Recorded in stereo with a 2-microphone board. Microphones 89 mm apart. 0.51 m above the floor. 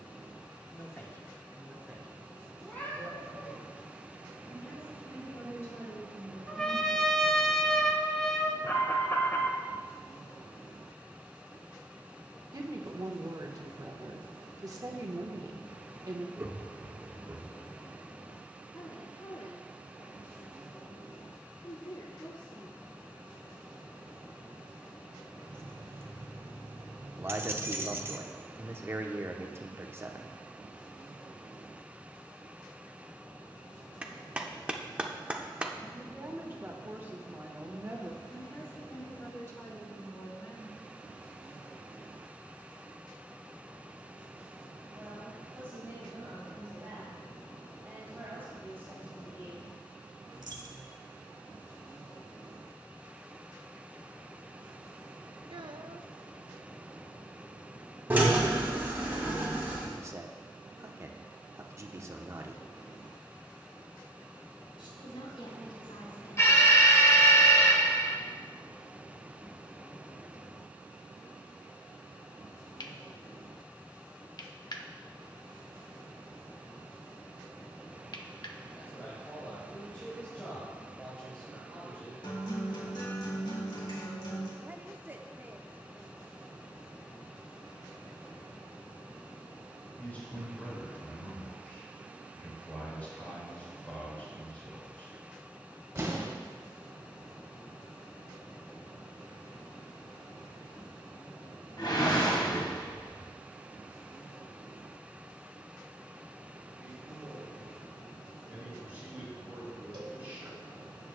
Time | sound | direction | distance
0.7 | a man speaking | 35° left (ahead or behind) | 1.3 m
2.6 | a cat meowing | 20° left (ahead or behind) | 1.8 m
4.5 | a woman speaking | 35° left (ahead or behind) | 4.5 m
6.5 | a trumpet | 5° left (ahead or behind) | 0.8 m
8.6 | an alarm | 30° left (ahead or behind) | 1.5 m
12.5 | a woman speaking | 45° right (ahead or behind) | 1.1 m
16.4 | laughter | 30° right (ahead or behind) | 1.2 m
18.7 | a woman speaking | 50° left (ahead or behind) | 1.1 m
25.5 | keys jangling | 30° right (ahead or behind) | 0.7 m
27.2 | a man speaking | 30° right (ahead or behind) | 0.8 m
34.0 | a clap | 15° right (ahead or behind) | 0.8 m
35.8 | a woman speaking | 25° right (ahead or behind) | 1.2 m
38.3 | a woman speaking | 30° left (ahead or behind) | 1.6 m
44.9 | a woman speaking | 25° right (ahead or behind) | 4.5 m
50.3 | a dropped coin | 55° right (ahead or behind) | 1.5 m
55.5 | a child speaking | 65° right (ahead or behind) | 0.6 m
58.1 | a drill | 20° right (ahead or behind) | 2.5 m
60.0 | a man speaking | 35° right (ahead or behind) | 0.8 m
64.8 | a woman speaking | 75° left (ahead or behind) | 4 m
66.4 | an alarm | 35° left (ahead or behind) | 1.1 m
72.8 | cutlery clinking | 55° left (ahead or behind) | 0.8 m
78.8 | a man speaking | 20° left (ahead or behind) | 3 m
82.2 | a guitar | 65° left (ahead or behind) | 2.5 m
84.6 | a woman speaking | 25° right (ahead or behind) | 0.7 m
90.0 | a man speaking | 20° left (ahead or behind) | 3.5 m
96.0 | an explosion | 35° right (ahead or behind) | 2.0 m
101.8 | a whoosh | 55° left (ahead or behind) | 1.6 m
106.8 | a man speaking | 20° right (ahead or behind) | 3.5 m
109.9 | a cowbell | 65° right (ahead or behind) | 1.2 m